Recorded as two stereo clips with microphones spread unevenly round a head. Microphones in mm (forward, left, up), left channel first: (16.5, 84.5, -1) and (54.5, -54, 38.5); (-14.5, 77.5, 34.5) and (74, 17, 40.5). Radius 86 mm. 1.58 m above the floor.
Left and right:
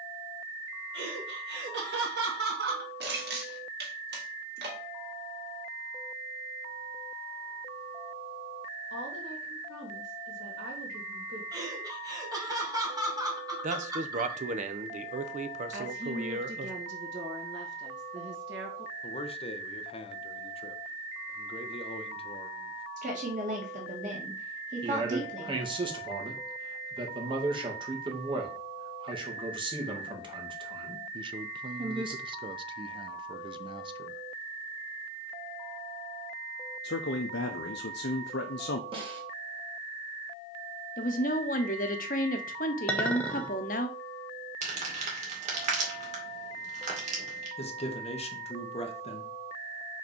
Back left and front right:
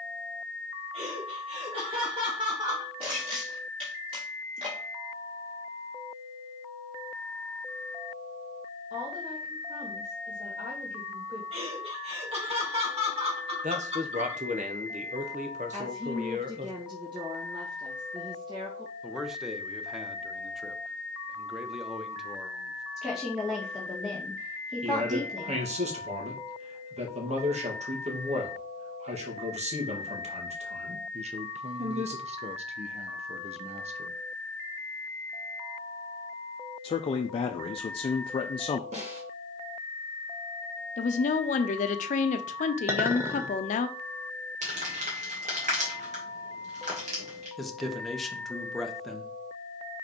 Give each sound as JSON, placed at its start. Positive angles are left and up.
{"t": 0.9, "sound": "laughter", "azimuth_deg": -85, "distance_m": 3.0}
{"t": 3.0, "sound": "crushing", "azimuth_deg": -90, "distance_m": 2.5}
{"t": 8.9, "sound": "a woman speaking", "azimuth_deg": -90, "distance_m": 2.5}
{"t": 11.5, "sound": "laughter", "azimuth_deg": -10, "distance_m": 2.5}
{"t": 13.6, "sound": "a man speaking", "azimuth_deg": -60, "distance_m": 0.7}
{"t": 15.7, "sound": "a woman speaking", "azimuth_deg": -95, "distance_m": 2.0}
{"t": 19.0, "sound": "a man speaking", "azimuth_deg": 50, "distance_m": 0.9}
{"t": 23.0, "sound": "a woman speaking", "azimuth_deg": -120, "distance_m": 1.9}
{"t": 24.8, "sound": "a man speaking", "azimuth_deg": -20, "distance_m": 1.9}
{"t": 31.1, "sound": "a man speaking", "azimuth_deg": -35, "distance_m": 0.7}
{"t": 36.8, "sound": "a man speaking", "azimuth_deg": 110, "distance_m": 0.6}
{"t": 38.9, "sound": "a snare drum", "azimuth_deg": -25, "distance_m": 2.5}
{"t": 41.0, "sound": "a woman speaking", "azimuth_deg": 150, "distance_m": 0.7}
{"t": 42.9, "sound": "a clink", "azimuth_deg": 5, "distance_m": 0.8}
{"t": 44.6, "sound": "crumpling", "azimuth_deg": -55, "distance_m": 2.0}
{"t": 47.6, "sound": "a man speaking", "azimuth_deg": 55, "distance_m": 1.4}